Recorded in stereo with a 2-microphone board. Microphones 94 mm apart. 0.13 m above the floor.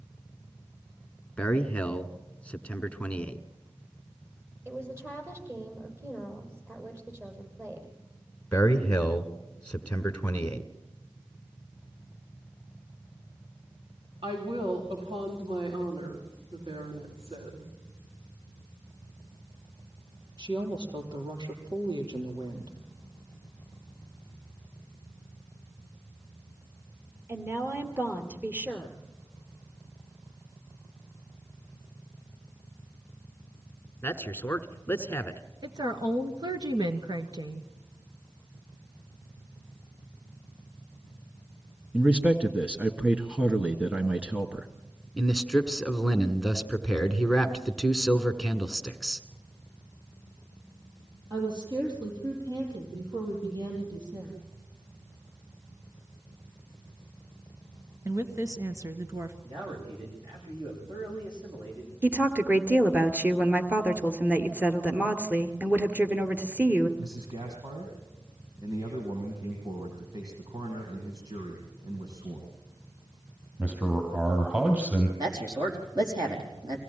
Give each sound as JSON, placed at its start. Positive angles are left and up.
{"t": 1.4, "sound": "a man speaking", "side_deg": 15, "distance_m": 1.3}
{"t": 4.7, "sound": "a woman speaking", "side_deg": -25, "distance_m": 5.0}
{"t": 8.5, "sound": "a man speaking", "side_deg": 15, "distance_m": 1.3}
{"t": 14.2, "sound": "a woman speaking", "side_deg": -75, "distance_m": 9.5}
{"t": 20.4, "sound": "a woman speaking", "side_deg": -50, "distance_m": 4.0}
{"t": 27.3, "sound": "a woman speaking", "side_deg": -20, "distance_m": 2.5}
{"t": 34.0, "sound": "a man speaking", "side_deg": 25, "distance_m": 1.1}
{"t": 35.6, "sound": "a woman speaking", "side_deg": -50, "distance_m": 1.9}
{"t": 41.9, "sound": "a man speaking", "side_deg": -15, "distance_m": 1.4}
{"t": 45.2, "sound": "a man speaking", "side_deg": 0, "distance_m": 1.5}
{"t": 51.3, "sound": "a woman speaking", "side_deg": -50, "distance_m": 4.5}
{"t": 58.0, "sound": "a woman speaking", "side_deg": -30, "distance_m": 2.0}
{"t": 59.4, "sound": "a man speaking", "side_deg": -50, "distance_m": 9.5}
{"t": 62.0, "sound": "a woman speaking", "side_deg": -15, "distance_m": 1.9}
{"t": 67.0, "sound": "a man speaking", "side_deg": -50, "distance_m": 5.0}
{"t": 73.6, "sound": "a man speaking", "side_deg": -15, "distance_m": 3.5}
{"t": 75.2, "sound": "a man speaking", "side_deg": -45, "distance_m": 5.0}